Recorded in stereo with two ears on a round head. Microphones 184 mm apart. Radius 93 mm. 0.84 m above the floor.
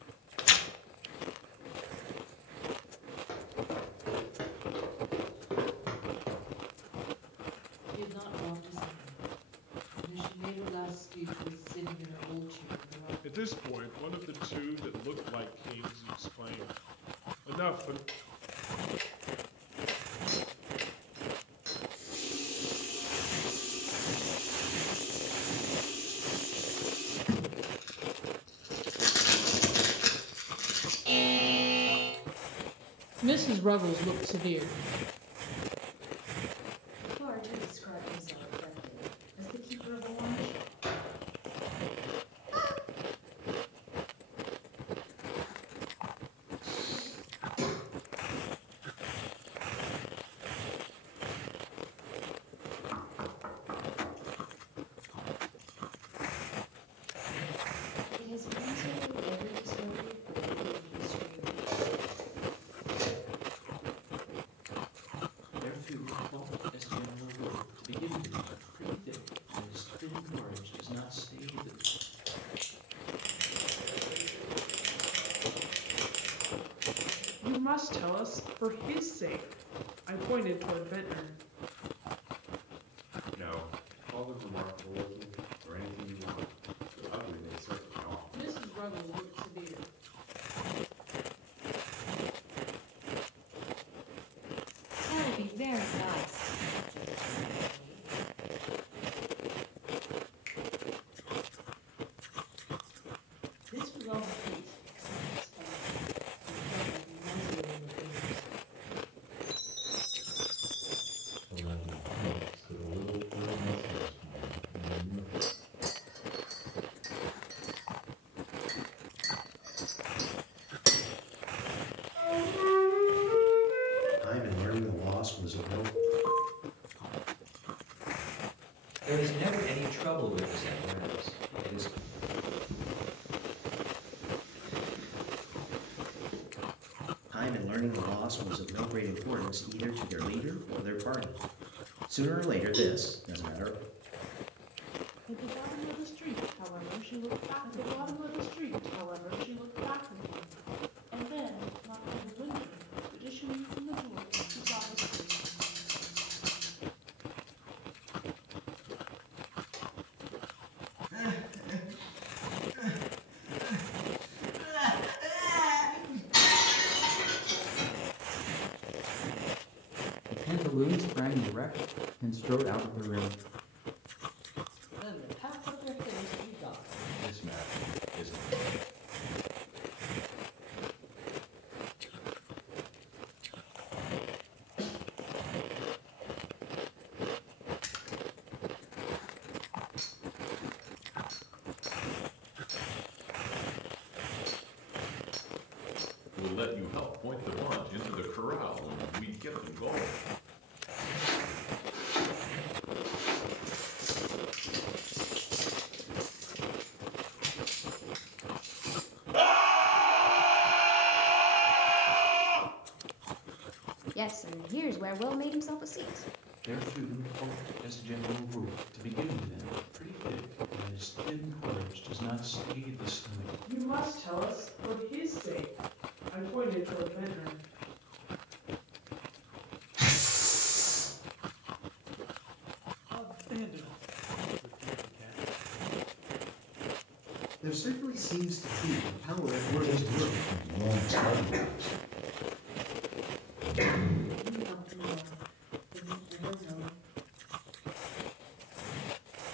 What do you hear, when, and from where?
0.4 s tearing paper: 70° left (ahead or behind), 0.6 m
3.3 s footsteps: 15° left (ahead or behind), 2.5 m; by 6.5 s 25° right (ahead or behind), 1.6 m
7.9 s a woman speaking: 30° left (ahead or behind), 2 m
13.2 s a man speaking: 60° left (ahead or behind), 0.6 m
18.1 s ticking: 5° left (ahead or behind), 0.8 m
20.3 s a clink: 15° right (ahead or behind), 1.2 m
21.9 s a running tap: 10° left (ahead or behind), 3 m
27.3 s tape being pulled: 15° left (ahead or behind), 0.8 m
31.1 s a buzzer: 30° right (ahead or behind), 3 m
33.2 s a woman speaking: 25° right (ahead or behind), 0.6 m
37.1 s a woman speaking: 40° left (ahead or behind), 1.9 m
40.8 s a gunshot: 10° left (ahead or behind), 3 m
42.5 s a squeak: 60° right (ahead or behind), 1.3 m
46.6 s breathing: 25° right (ahead or behind), 2.5 m
52.9 s knocking: 10° right (ahead or behind), 1.3 m
58.2 s a woman speaking: 30° right (ahead or behind), 2.0 m
61.7 s cutlery clinking: 15° right (ahead or behind), 0.6 m
65.6 s a man speaking: 55° left (ahead or behind), 1.7 m
71.8 s a crack: 35° left (ahead or behind), 1.9 m
73.2 s a bell: 60° right (ahead or behind), 1.0 m
77.4 s a woman speaking: 50° right (ahead or behind), 0.8 m
83.3 s a man speaking: 40° right (ahead or behind), 1.4 m
88.3 s a woman speaking: 15° right (ahead or behind), 1.7 m
95.1 s a woman speaking: 30° left (ahead or behind), 0.9 m
100.5 s a finger snap: 45° left (ahead or behind), 1.0 m
103.7 s a woman speaking: 35° right (ahead or behind), 2.5 m
109.4 s a chime: 5° left (ahead or behind), 1.4 m
111.5 s a man speaking: 45° right (ahead or behind), 2.5 m
115.4 s tapping: 15° right (ahead or behind), 1.1 m
122.2 s a flute: 15° right (ahead or behind), 3.5 m
124.2 s a man speaking: 60° left (ahead or behind), 1.6 m
126.0 s an alarm: 15° right (ahead or behind), 1.3 m
129.1 s a man speaking: 45° right (ahead or behind), 2.5 m
132.0 s cutlery clinking: 60° right (ahead or behind), 1.0 m
137.3 s a man speaking: 60° right (ahead or behind), 1.0 m
142.7 s a cowbell: 10° right (ahead or behind), 1.5 m
145.3 s a woman speaking: 35° left (ahead or behind), 0.8 m
147.6 s a woman speaking: 20° right (ahead or behind), 1.5 m
154.3 s scissors: 30° right (ahead or behind), 3 m
159.7 s a drawer: 5° left (ahead or behind), 2.5 m
161.1 s crying: 25° right (ahead or behind), 2.5 m
166.3 s breaking glass: 25° left (ahead or behind), 2.5 m
170.3 s a man speaking: 15° left (ahead or behind), 0.8 m
175.0 s a man speaking: 25° left (ahead or behind), 1.4 m
177.2 s a man speaking: 30° left (ahead or behind), 1.0 m
178.5 s a cowbell: 5° left (ahead or behind), 0.6 m
184.8 s a snare drum: 35° left (ahead or behind), 2 m
187.8 s a splash: 80° left, 0.9 m
190.0 s a clink: 40° right (ahead or behind), 1.4 m
196.4 s a man speaking: 60° left (ahead or behind), 1.1 m
201.0 s chopping: 10° left (ahead or behind), 3 m
203.5 s keys jangling: 45° right (ahead or behind), 1.9 m
209.3 s a scream: 35° right (ahead or behind), 0.7 m
214.2 s a woman speaking: 15° left (ahead or behind), 0.6 m
216.7 s a man speaking: centre (ahead or behind), 1.8 m
223.7 s a woman speaking: 30° right (ahead or behind), 4 m
230.0 s a hiss: 25° right (ahead or behind), 2 m
233.1 s a man speaking: 30° right (ahead or behind), 1.0 m
237.6 s a man speaking: 10° left (ahead or behind), 1.3 m
239.7 s a man speaking: 20° left (ahead or behind), 2.5 m
241.1 s a cough: 10° left (ahead or behind), 3 m
244.4 s a woman speaking: 35° right (ahead or behind), 1.5 m